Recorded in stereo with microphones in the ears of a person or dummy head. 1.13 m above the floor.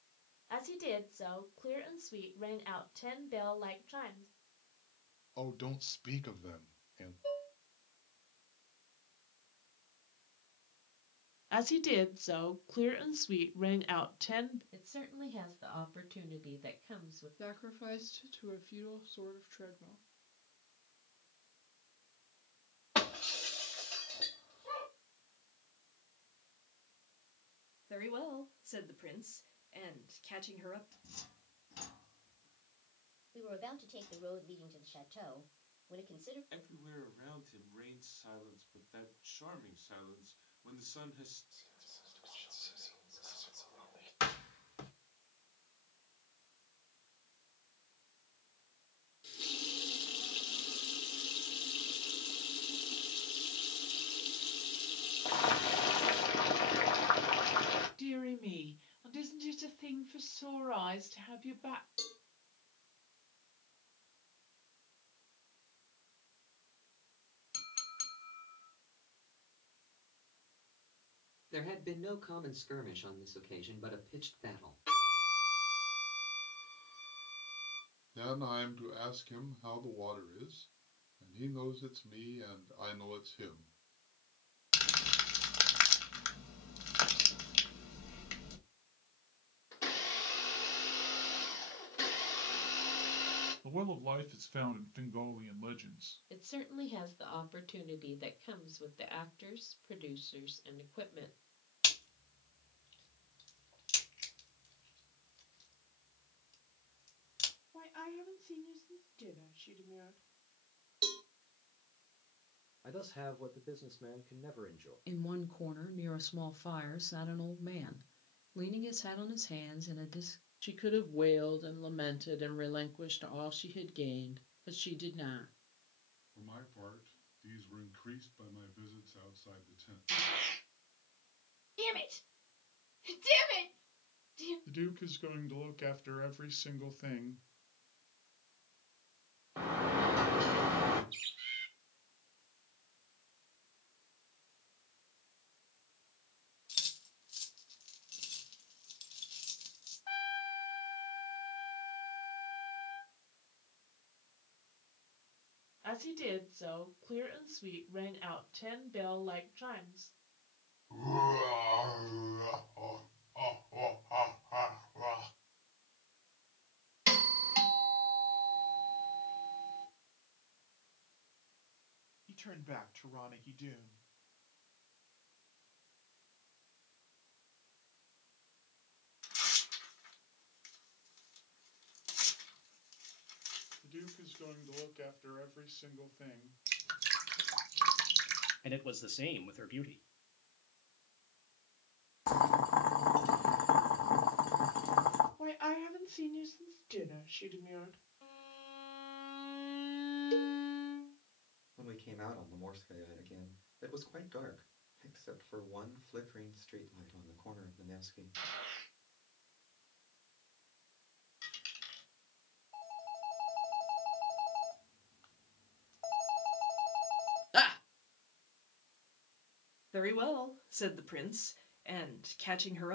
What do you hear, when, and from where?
0.5 s a woman speaking: 45° left (ahead or behind), 1.0 m
5.4 s a man speaking: 25° left (ahead or behind), 0.6 m
7.2 s dishes clattering: centre (ahead or behind), 1.6 m
11.5 s a woman speaking: 65° left (ahead or behind), 0.7 m
14.7 s a woman speaking: 30° right (ahead or behind), 0.8 m
17.4 s a woman speaking: 15° left (ahead or behind), 0.8 m
22.9 s breaking glass: 10° left (ahead or behind), 2 m
27.9 s a woman speaking: 35° left (ahead or behind), 0.9 m
30.9 s a cupboard door: 55° left (ahead or behind), 1.4 m
33.3 s a woman speaking: 5° left (ahead or behind), 1.0 m
36.5 s a man speaking: 70° left (ahead or behind), 1.5 m
41.5 s whispering: 5° right (ahead or behind), 1.1 m
44.2 s a door slam: 85° left, 1.1 m
49.2 s a running tap: 25° left (ahead or behind), 0.7 m
55.2 s boiling: 20° left (ahead or behind), 1.0 m
58.0 s a woman speaking: 5° right (ahead or behind), 1.3 m
62.0 s a cowbell: 30° left (ahead or behind), 1.4 m
67.5 s a clink: 50° left (ahead or behind), 1.5 m
71.5 s a man speaking: 15° left (ahead or behind), 2.5 m
74.9 s a violin: 5° left (ahead or behind), 0.8 m
78.2 s a man speaking: 30° right (ahead or behind), 1.3 m
84.7 s crumpling: 75° left (ahead or behind), 1.5 m
89.7 s a blender: 15° left (ahead or behind), 2 m
93.6 s a man speaking: 50° right (ahead or behind), 0.6 m
96.3 s a woman speaking: 25° left (ahead or behind), 1.2 m
101.8 s a crack: 15° left (ahead or behind), 2.5 m
107.7 s a woman speaking: 15° left (ahead or behind), 2 m
111.0 s a cowbell: 30° right (ahead or behind), 0.8 m
112.8 s a man speaking: 5° right (ahead or behind), 0.6 m
115.1 s a woman speaking: 15° left (ahead or behind), 0.7 m
120.6 s a woman speaking: 30° left (ahead or behind), 0.7 m
126.3 s a man speaking: 20° left (ahead or behind), 3 m
130.1 s a gunshot: 45° right (ahead or behind), 0.9 m
131.8 s a shout: 5° left (ahead or behind), 2 m
134.7 s a man speaking: 45° left (ahead or behind), 1.0 m
139.6 s a sliding door: 15° right (ahead or behind), 1.6 m
141.1 s a bird: 60° right (ahead or behind), 0.6 m
146.7 s keys jangling: 25° left (ahead or behind), 1.0 m
150.1 s a trumpet: 25° left (ahead or behind), 0.6 m
155.8 s a woman speaking: 15° right (ahead or behind), 1.8 m
160.9 s laughter: 15° left (ahead or behind), 2.5 m
167.1 s a doorbell: 20° right (ahead or behind), 1.8 m
172.3 s a man speaking: 45° left (ahead or behind), 0.7 m
179.2 s tearing paper: 75° left (ahead or behind), 1.3 m
183.8 s a man speaking: 5° left (ahead or behind), 1.7 m
186.7 s dripping: 50° right (ahead or behind), 0.6 m
188.6 s a man speaking: 50° left (ahead or behind), 0.7 m
192.3 s boiling: 40° left (ahead or behind), 0.6 m
195.4 s a woman speaking: 10° left (ahead or behind), 2.5 m
198.2 s a violin: 30° left (ahead or behind), 0.5 m
200.3 s a cowbell: 65° left (ahead or behind), 1.2 m
201.8 s a man speaking: centre (ahead or behind), 2 m
208.3 s a gunshot: 65° right (ahead or behind), 0.6 m
211.4 s a dropped coin: 70° left (ahead or behind), 1.7 m
212.7 s a phone ringing: 15° left (ahead or behind), 1.0 m
217.5 s a shout: centre (ahead or behind), 0.6 m
219.9 s a woman speaking: 10° left (ahead or behind), 1.2 m